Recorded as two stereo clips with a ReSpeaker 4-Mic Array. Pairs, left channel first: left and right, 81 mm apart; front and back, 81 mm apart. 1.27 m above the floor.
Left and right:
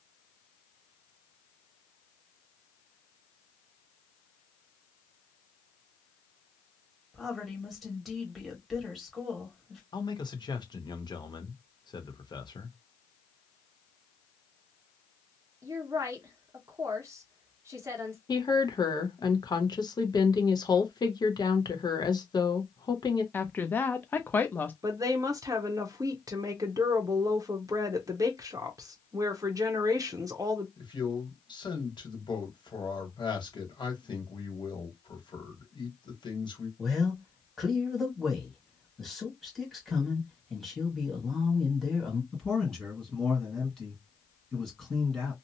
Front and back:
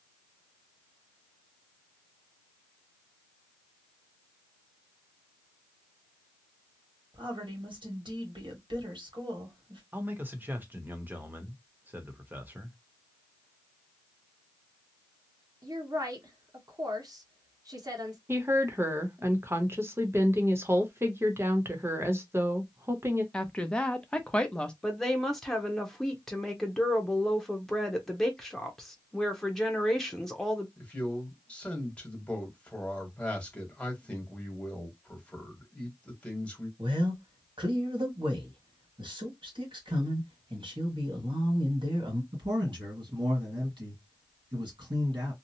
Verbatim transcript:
Poverty must indeed be a bitter school. I'll make a suggestion, young gentleman, said the professor. You're right, of course, she said. Un- he heard her, unconsciously bending his whole figure down to her as though hoping it. After that, I quite lost. But they must have enough wheat to make a durable loaf of bread at the bake shops, where for generations all the... If you'll send to the boat for our basket, I think we will prefer to eat the things we... Well, clear the way. The soap stick's coming, and she'll be along in there. Um... The porringer was more than empty. It was cleaned out.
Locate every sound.
7.1 s a woman speaking: straight behind, 1.3 m
9.9 s a man speaking: 115° left, 0.7 m
15.6 s a woman speaking: 140° right, 1.0 m
18.3 s a woman speaking: 120° left, 0.7 m
23.3 s a woman speaking: 65° left, 0.5 m
24.8 s a woman speaking: 85° right, 0.6 m
30.8 s a man speaking: 75° left, 1.1 m
36.8 s a man speaking: straight behind, 1.5 m
42.3 s a man speaking: straight behind, 1.7 m